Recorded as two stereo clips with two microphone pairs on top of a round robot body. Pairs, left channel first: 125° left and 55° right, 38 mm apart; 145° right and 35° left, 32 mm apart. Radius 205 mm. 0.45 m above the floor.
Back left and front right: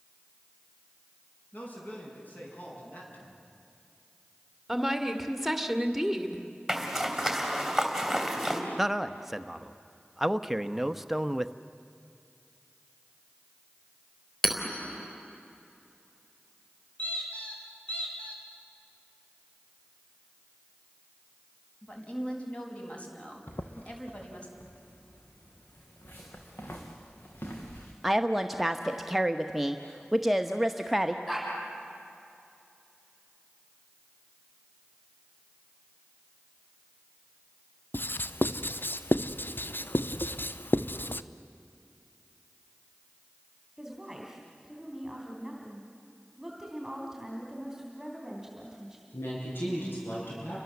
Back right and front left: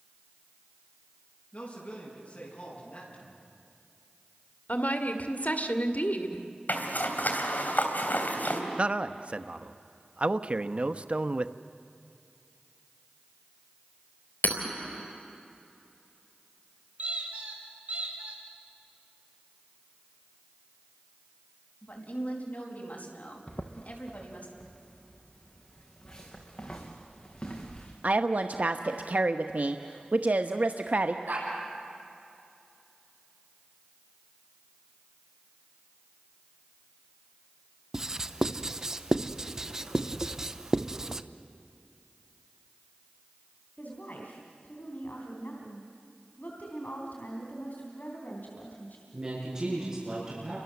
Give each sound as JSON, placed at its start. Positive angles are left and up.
{"t": 1.5, "sound": "a man speaking", "azimuth_deg": 170, "distance_m": 7.5}
{"t": 4.7, "sound": "a woman speaking", "azimuth_deg": -145, "distance_m": 2.5}
{"t": 6.7, "sound": "a zipper", "azimuth_deg": -140, "distance_m": 3.0}
{"t": 8.8, "sound": "a man speaking", "azimuth_deg": 35, "distance_m": 1.1}
{"t": 14.4, "sound": "hammering", "azimuth_deg": -150, "distance_m": 3.5}
{"t": 17.0, "sound": "a squeak", "azimuth_deg": 75, "distance_m": 4.0}
{"t": 21.8, "sound": "a woman speaking", "azimuth_deg": 180, "distance_m": 5.0}
{"t": 23.5, "sound": "footsteps", "azimuth_deg": 160, "distance_m": 1.3}
{"t": 28.0, "sound": "a woman speaking", "azimuth_deg": 35, "distance_m": 1.0}
{"t": 31.3, "sound": "a dog barking", "azimuth_deg": 40, "distance_m": 6.5}
{"t": 37.9, "sound": "writing", "azimuth_deg": 105, "distance_m": 0.7}
{"t": 43.8, "sound": "a woman speaking", "azimuth_deg": -140, "distance_m": 3.0}
{"t": 49.1, "sound": "a woman speaking", "azimuth_deg": 100, "distance_m": 7.5}